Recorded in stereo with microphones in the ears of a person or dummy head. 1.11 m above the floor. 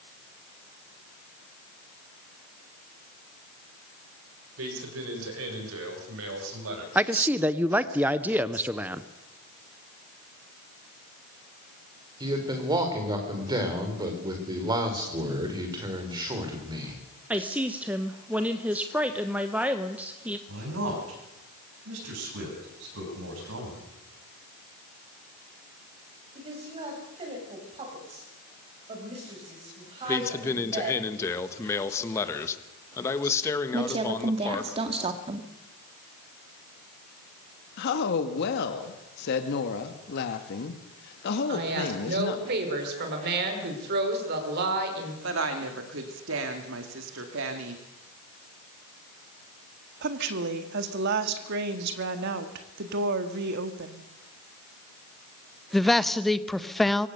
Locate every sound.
4.6 s a man speaking: 80° right, 5 m; by 6.8 s 85° right, 7 m
7.0 s a man speaking: 5° right (ahead or behind), 0.8 m
12.2 s a man speaking: 25° right (ahead or behind), 4.5 m
17.3 s a woman speaking: 10° right (ahead or behind), 0.9 m
20.5 s a man speaking: 80° right, 9.5 m
26.4 s a woman speaking: 30° right (ahead or behind), 7.5 m
30.1 s a man speaking: 20° left (ahead or behind), 1.4 m
33.7 s a woman speaking: 30° right (ahead or behind), 1.8 m
37.8 s a woman speaking: 65° left (ahead or behind), 1.9 m
41.5 s a woman speaking: 60° right (ahead or behind), 5 m
45.2 s a woman speaking: 70° right (ahead or behind), 2.5 m
50.0 s a woman speaking: 60° right (ahead or behind), 1.9 m
55.7 s a man speaking: centre (ahead or behind), 0.9 m